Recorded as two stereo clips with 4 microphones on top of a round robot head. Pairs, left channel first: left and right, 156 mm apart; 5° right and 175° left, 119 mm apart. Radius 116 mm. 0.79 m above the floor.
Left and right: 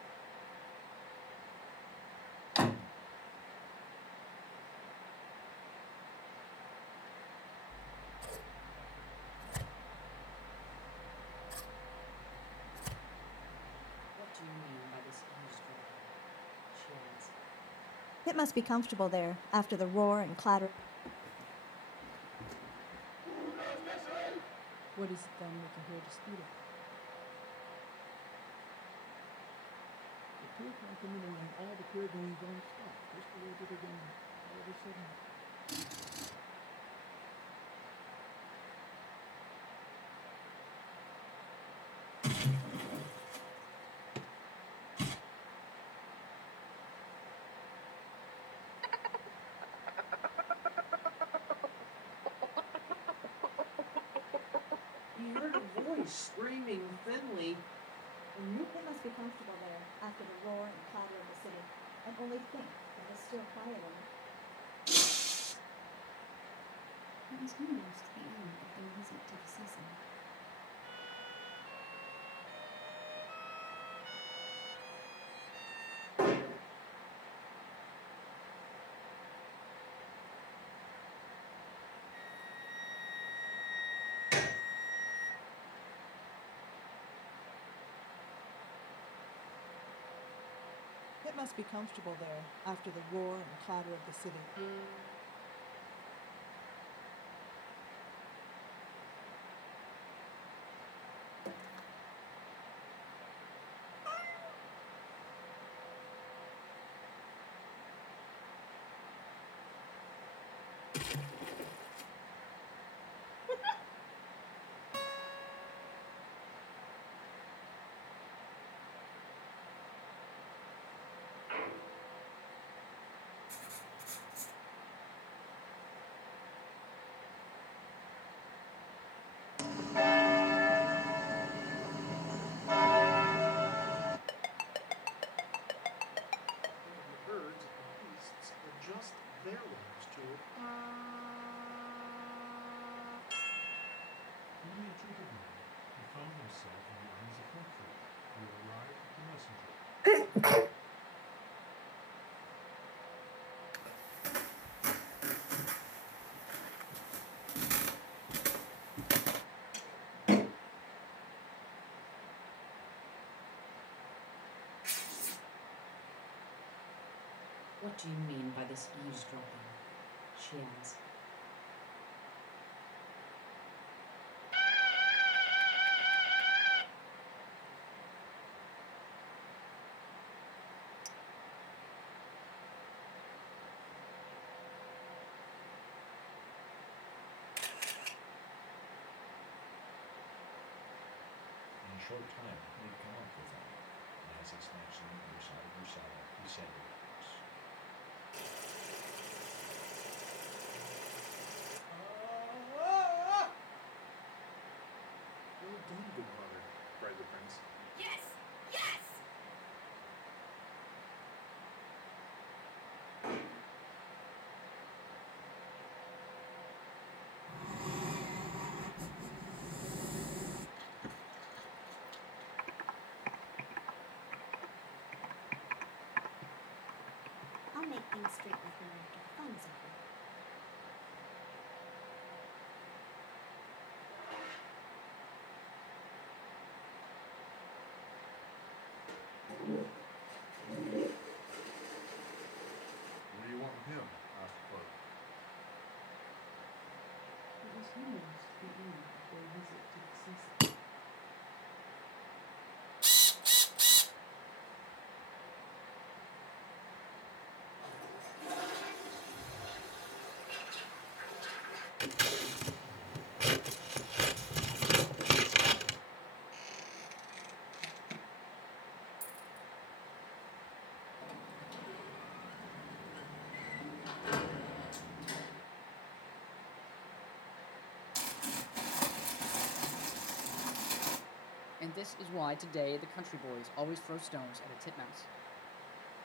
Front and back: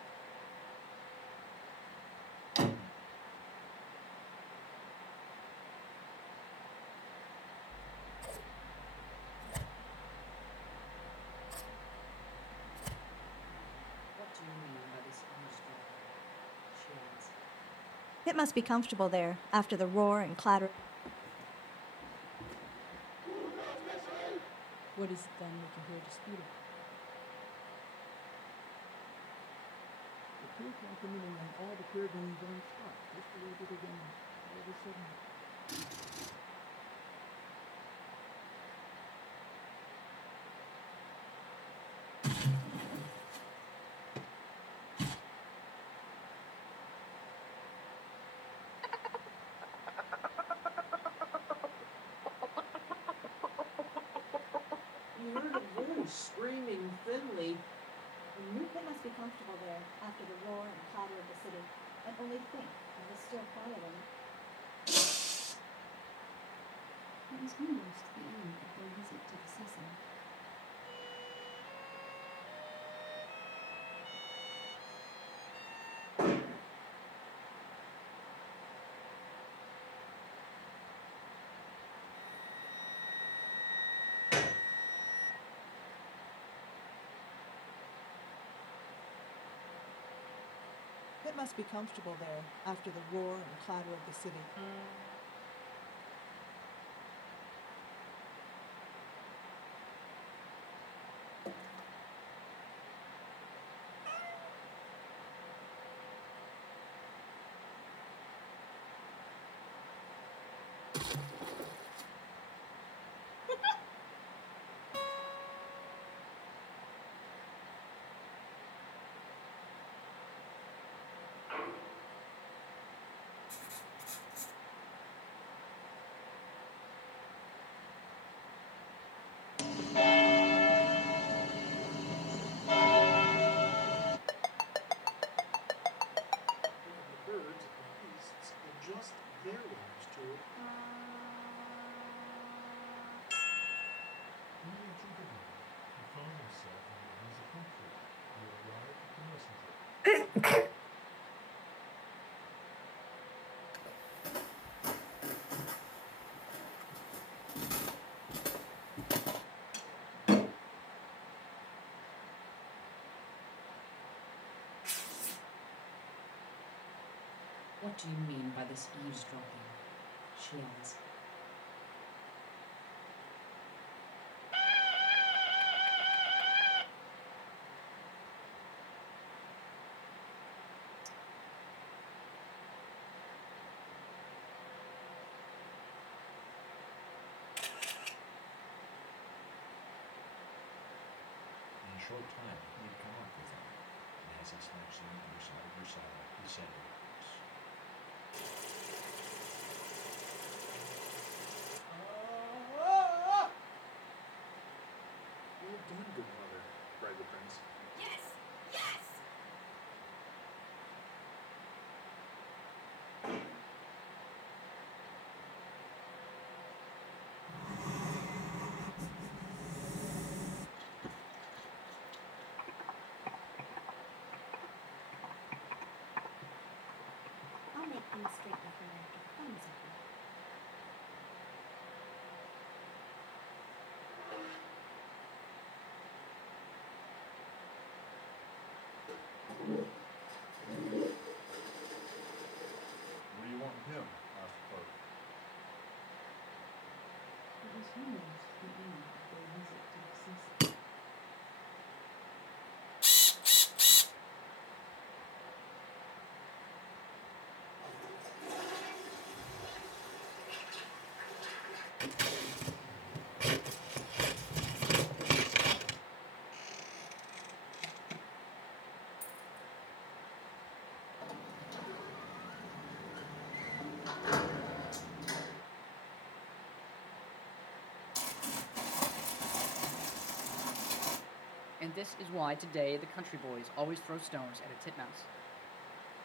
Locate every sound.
2.5 s a door slam: 165° right, 1.4 m
7.7 s scissors: 100° right, 10 m
14.2 s a woman speaking: 70° right, 2.5 m
18.3 s a woman speaking: 95° left, 0.5 m
20.8 s footsteps: 105° left, 0.8 m; by 23.1 s 105° right, 3 m
23.2 s a shout: 100° right, 9 m
25.0 s a woman speaking: 35° right, 0.6 m
30.4 s a man speaking: 55° right, 1.0 m
35.7 s a drill: 105° right, 8.5 m
42.2 s a splash: 130° right, 6.5 m
44.1 s a drawer: 125° right, 0.5 m
48.8 s laughter: 95° right, 0.7 m
55.1 s a woman speaking: 120° right, 3.5 m
58.7 s a woman speaking: 95° right, 2.5 m
64.9 s breaking glass: 95° right, 9.5 m
67.3 s a woman speaking: 135° right, 6.5 m
70.8 s a violin: 90° right, 8 m
76.2 s hammering: 120° right, 7 m
82.1 s a flute: 30° right, 2 m
84.3 s a gunshot: 90° right, 2.5 m
91.2 s a woman speaking: 40° right, 0.9 m
94.6 s a piano: 90° right, 1.4 m
101.5 s dripping: 65° right, 1.2 m
104.0 s a cat meowing: 160° right, 1.4 m
110.9 s a splash: 120° left, 0.7 m
113.5 s a giggle: 10° left, 0.5 m
114.9 s a guitar: 110° right, 3.5 m
121.5 s a clunk: 100° right, 1.0 m
123.5 s writing: 50° right, 1.7 m
129.6 s a bell: 15° right, 0.8 m
134.3 s a ringtone: 55° left, 0.6 m
136.8 s a man speaking: 95° right, 9.5 m
140.6 s a trumpet: 115° right, 5.5 m
143.3 s a chime: 25° right, 1.7 m
144.6 s a man speaking: 140° right, 4.5 m
150.0 s a sneeze: 105° right, 0.6 m
153.7 s a squeak: 70° right, 0.6 m
159.7 s a door slam: 45° right, 5 m
164.8 s tearing paper: 100° right, 6.5 m
167.8 s a woman speaking: 40° right, 3.5 m
174.5 s a scream: 80° right, 3.5 m
181.1 s a clink: 120° right, 0.8 m
187.6 s a camera shutter: 90° right, 3 m
191.8 s a man speaking: 35° right, 3 m
198.3 s boiling: 45° right, 2.5 m
201.9 s a scream: 45° right, 4.5 m
205.6 s a man speaking: 50° right, 2.5 m
207.9 s a shout: 120° right, 7.5 m
213.2 s hammering: 100° right, 3 m
217.5 s breathing: 145° right, 7 m
220.8 s chewing: 105° right, 3 m
222.6 s typing on a keyboard: 120° right, 0.5 m
227.7 s a woman speaking: 130° right, 2.5 m
234.1 s dishes clattering: 120° right, 2.5 m
239.5 s a toilet flushing: 40° right, 5.5 m
243.3 s a man speaking: 90° right, 3.5 m
247.6 s a woman speaking: 65° right, 2.5 m
250.6 s breaking glass: 145° right, 3 m
253.0 s a drill: 35° right, 1.0 m
257.8 s a toilet flushing: 95° right, 8.5 m
262.0 s scissors: 140° right, 2 m
266.5 s a squeak: 50° right, 3 m
269.2 s a dropped coin: 85° right, 3 m
271.2 s a sliding door: 40° left, 0.6 m
278.1 s crumpling: 65° right, 4.5 m
281.8 s a man speaking: 105° left, 0.8 m